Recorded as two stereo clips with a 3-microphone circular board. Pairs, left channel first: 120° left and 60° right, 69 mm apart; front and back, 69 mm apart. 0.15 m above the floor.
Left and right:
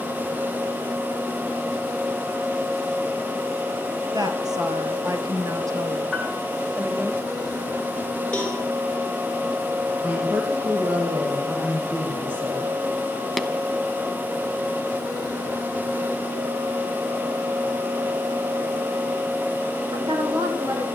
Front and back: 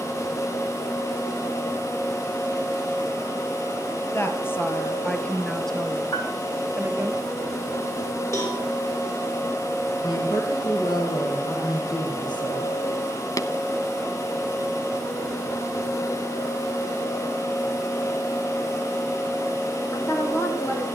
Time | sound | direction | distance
4.1 | a woman speaking | 50° right | 3.5 m
6.1 | a piano | 35° left | 4 m
8.3 | a cowbell | 45° left | 9 m
10.0 | a woman speaking | 5° left | 7 m
13.4 | tapping | 30° left | 1.2 m
19.9 | a woman speaking | 50° right | 7.5 m